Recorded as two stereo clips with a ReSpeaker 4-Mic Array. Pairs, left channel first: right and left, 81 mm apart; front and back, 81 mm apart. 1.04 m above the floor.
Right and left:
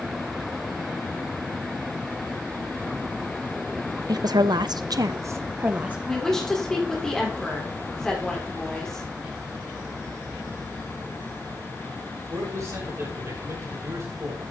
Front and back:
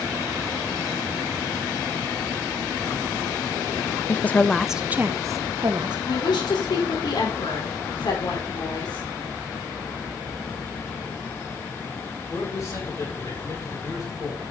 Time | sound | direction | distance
4.1 | a woman speaking | 60° left | 0.7 m
6.1 | a woman speaking | 10° right | 3.5 m
12.3 | a man speaking | 45° left | 5.5 m